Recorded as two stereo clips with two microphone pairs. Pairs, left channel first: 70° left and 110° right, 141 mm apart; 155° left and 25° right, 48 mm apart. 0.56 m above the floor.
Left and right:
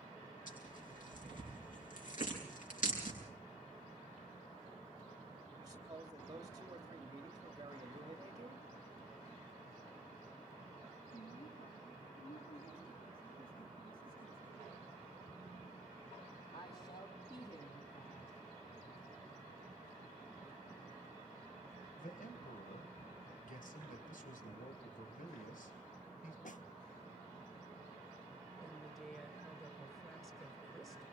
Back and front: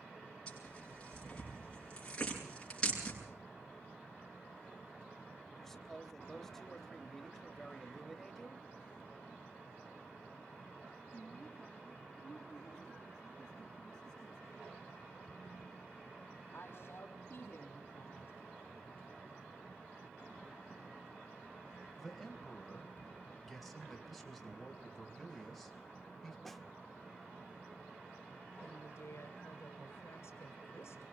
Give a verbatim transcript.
Suppose that those two or three meetings were very illuminating. I shall be there. The emperor, guessing that this was the work of Virbilius, he... On the day I held up a flask of whiskey.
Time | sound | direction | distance
0.5 | tearing paper | 85° left | 8.5 m
5.6 | a man speaking | 125° right | 1.3 m
11.1 | a woman speaking | 75° left | 6 m
16.5 | a woman speaking | 110° left | 4 m
22.0 | a man speaking | 65° left | 3.5 m
26.4 | a snare drum | 70° left | 0.6 m
28.6 | a woman speaking | 155° left | 2.5 m